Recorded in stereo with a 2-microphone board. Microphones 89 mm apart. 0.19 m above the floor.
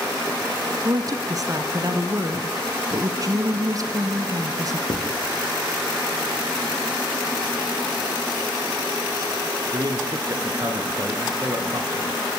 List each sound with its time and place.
0.8 s a woman speaking: 40° right (ahead or behind), 1.9 m
4.9 s writing: 55° left (ahead or behind), 4 m
9.7 s a man speaking: 50° right (ahead or behind), 3 m